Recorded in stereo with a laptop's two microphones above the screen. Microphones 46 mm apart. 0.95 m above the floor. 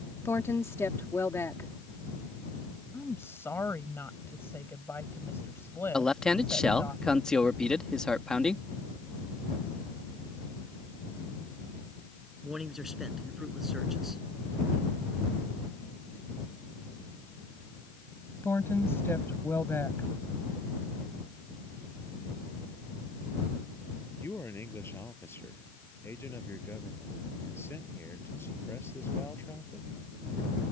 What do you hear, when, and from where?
0.2 s a woman speaking: 80° left
2.9 s a woman speaking: 65° left (ahead or behind)
5.9 s a man speaking: 15° left (ahead or behind)
12.4 s a man speaking: 5° right (ahead or behind)
18.4 s a woman speaking: 65° left (ahead or behind)
24.2 s a man speaking: 65° left (ahead or behind)